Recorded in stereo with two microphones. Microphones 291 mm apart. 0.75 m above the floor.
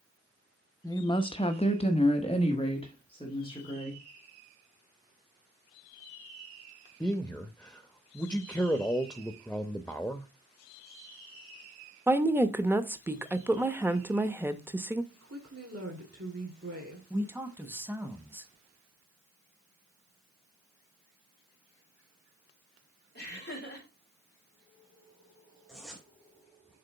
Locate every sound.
0.8 s a woman speaking: 10° left (ahead or behind), 0.7 m; by 4.0 s 20° left (ahead or behind), 2.5 m
7.0 s a man speaking: 5° left (ahead or behind), 0.6 m
12.1 s a woman speaking: 10° right (ahead or behind), 0.6 m
15.1 s a woman speaking: 55° right (ahead or behind), 2 m
17.1 s a man speaking: 10° right (ahead or behind), 1.1 m
23.1 s laughter: 35° left (ahead or behind), 3.5 m
25.7 s a zipper: centre (ahead or behind), 3 m